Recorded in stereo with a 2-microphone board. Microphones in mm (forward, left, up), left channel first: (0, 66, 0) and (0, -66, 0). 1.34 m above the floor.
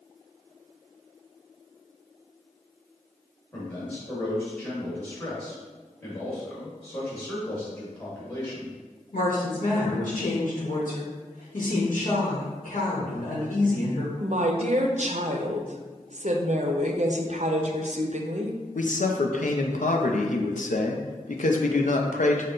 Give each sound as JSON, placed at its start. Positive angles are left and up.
{"t": 3.5, "sound": "a man speaking", "side_deg": 10, "distance_m": 1.8}
{"t": 9.1, "sound": "a woman speaking", "side_deg": 85, "distance_m": 1.0}
{"t": 14.2, "sound": "a woman speaking", "side_deg": -60, "distance_m": 0.5}
{"t": 18.8, "sound": "a man speaking", "side_deg": 75, "distance_m": 0.5}